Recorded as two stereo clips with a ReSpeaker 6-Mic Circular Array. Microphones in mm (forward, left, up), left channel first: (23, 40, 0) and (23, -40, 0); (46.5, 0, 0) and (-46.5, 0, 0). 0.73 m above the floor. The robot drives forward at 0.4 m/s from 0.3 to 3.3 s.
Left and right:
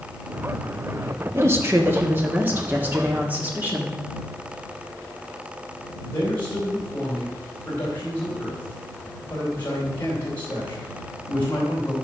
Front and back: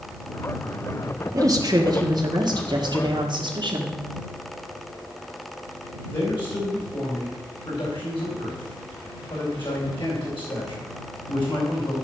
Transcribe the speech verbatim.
It is true that he was arrested yesterday on suspicion. They are still performing productions of Earth, by which I can't take statue, which might invoke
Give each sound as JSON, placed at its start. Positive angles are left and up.
{"t": 1.3, "sound": "a woman speaking", "azimuth_deg": -140, "distance_m": 1.4}
{"t": 6.1, "sound": "a man speaking", "azimuth_deg": 25, "distance_m": 4.0}